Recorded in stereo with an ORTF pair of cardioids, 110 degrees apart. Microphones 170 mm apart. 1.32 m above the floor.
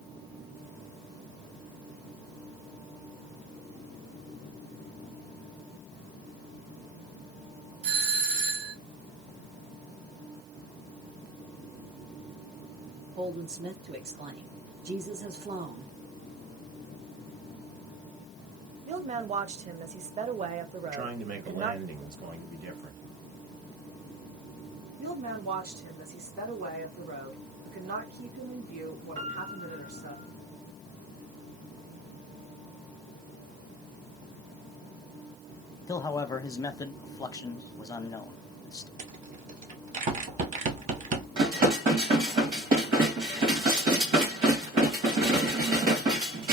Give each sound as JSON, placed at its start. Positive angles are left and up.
{"t": 7.8, "sound": "a doorbell", "azimuth_deg": -70, "distance_m": 1.3}
{"t": 13.2, "sound": "a woman speaking", "azimuth_deg": -65, "distance_m": 1.5}
{"t": 18.9, "sound": "a woman speaking", "azimuth_deg": -45, "distance_m": 0.6}
{"t": 20.9, "sound": "a man speaking", "azimuth_deg": -55, "distance_m": 0.9}
{"t": 25.0, "sound": "a woman speaking", "azimuth_deg": -60, "distance_m": 1.6}
{"t": 29.1, "sound": "a piano", "azimuth_deg": -70, "distance_m": 2.0}
{"t": 35.9, "sound": "a man speaking", "azimuth_deg": 20, "distance_m": 0.5}
{"t": 39.0, "sound": "a rattle", "azimuth_deg": -50, "distance_m": 1.0}
{"t": 41.4, "sound": "dishes clattering", "azimuth_deg": -65, "distance_m": 1.4}